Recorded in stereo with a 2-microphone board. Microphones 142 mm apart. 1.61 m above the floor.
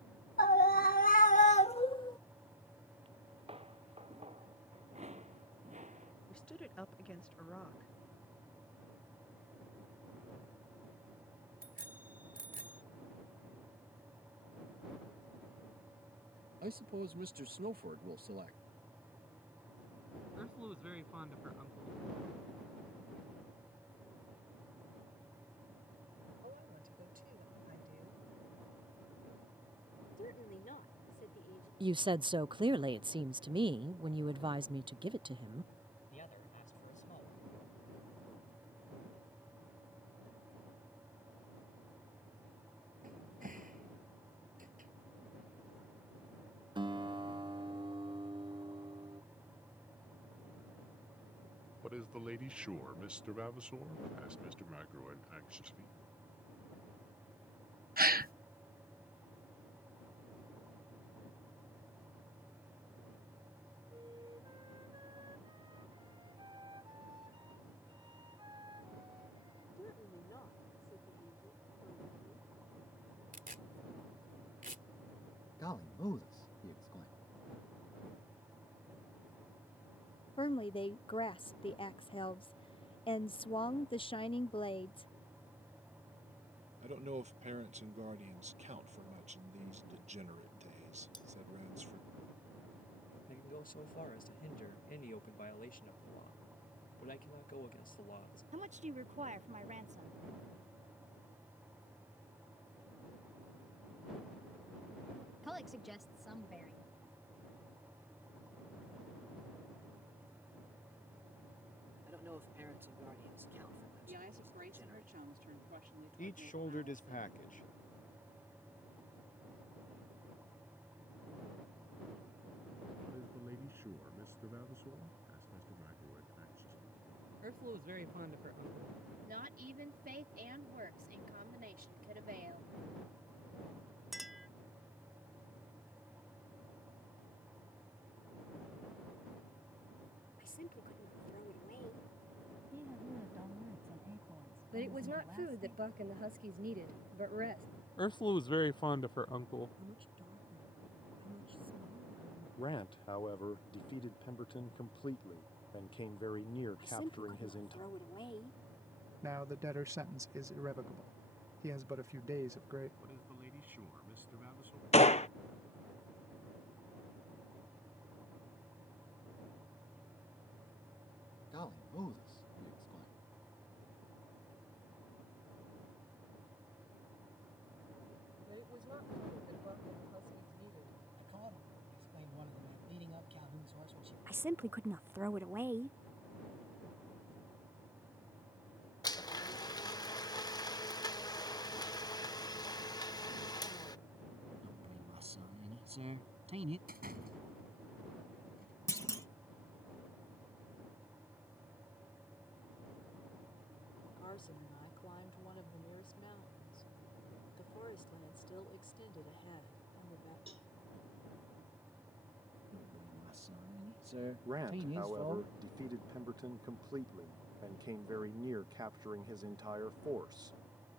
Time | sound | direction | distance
0.4 | a scream | 85° left | ?
3.0 | footsteps | 40° right (ahead or behind) | ?
6.3 | a woman speaking | 5° left (ahead or behind) | ?
11.6 | a bicycle bell | 70° right (ahead or behind) | ?
16.6 | a man speaking | 85° right | ?
20.4 | a man speaking | 10° right (ahead or behind) | ?
26.4 | a woman speaking | 70° right (ahead or behind) | ?
30.2 | a woman speaking | 70° left (ahead or behind) | ?
31.8 | a woman speaking | 35° right (ahead or behind) | ?
36.1 | a man speaking | 55° left (ahead or behind) | ?
43.0 | a cupboard door | 65° right (ahead or behind) | ?
46.8 | a guitar | 35° right (ahead or behind) | ?
51.8 | a man speaking | 5° right (ahead or behind) | ?
58.0 | a gasp | 85° right | ?
63.9 | a flute | 30° right (ahead or behind) | ?
69.8 | a woman speaking | 20° left (ahead or behind) | ?
73.3 | tearing paper | 65° right (ahead or behind) | ?
75.6 | a man speaking | 25° left (ahead or behind) | ?
80.4 | a woman speaking | 35° left (ahead or behind) | ?
86.8 | a man speaking | 50° right (ahead or behind) | ?
91.1 | cutlery clinking | 30° left (ahead or behind) | ?
93.3 | a man speaking | 70° left (ahead or behind) | ?
98.5 | a woman speaking | 55° right (ahead or behind) | ?
105.4 | a woman speaking | centre (ahead or behind) | ?
112.1 | a man speaking | 15° right (ahead or behind) | ?
114.1 | a woman speaking | 85° right | ?
116.2 | a man speaking | 60° left (ahead or behind) | ?
123.0 | a man speaking | 15° right (ahead or behind) | ?
127.4 | a man speaking | 70° right (ahead or behind) | ?
129.2 | a woman speaking | 80° right | ?
134.1 | a clink | centre (ahead or behind) | ?
140.4 | a woman speaking | 75° left (ahead or behind) | ?
142.7 | a woman speaking | 15° right (ahead or behind) | ?
144.7 | a woman speaking | 70° right (ahead or behind) | ?
148.0 | a man speaking | 30° left (ahead or behind) | ?
149.8 | a woman speaking | 35° right (ahead or behind) | ?
152.6 | a man speaking | 35° left (ahead or behind) | ?
156.8 | a woman speaking | 35° left (ahead or behind) | ?
159.2 | a man speaking | 20° right (ahead or behind) | ?
163.0 | a man speaking | 10° right (ahead or behind) | ?
164.9 | a gunshot | 45° left (ahead or behind) | ?
171.5 | a man speaking | 30° left (ahead or behind) | ?
178.5 | a woman speaking | 30° right (ahead or behind) | ?
181.2 | a man speaking | 40° right (ahead or behind) | ?
184.3 | a woman speaking | 15° right (ahead or behind) | ?
189.0 | a blender | 25° left (ahead or behind) | ?
194.6 | a man speaking | 40° right (ahead or behind) | ?
196.9 | a door slam | 80° right | ?
198.9 | a clunk | 20° left (ahead or behind) | ?
204.2 | a woman speaking | 35° left (ahead or behind) | ?
210.5 | a cowbell | 40° right (ahead or behind) | ?
212.7 | a man speaking | 45° right (ahead or behind) | ?
214.4 | a man speaking | 25° right (ahead or behind) | ?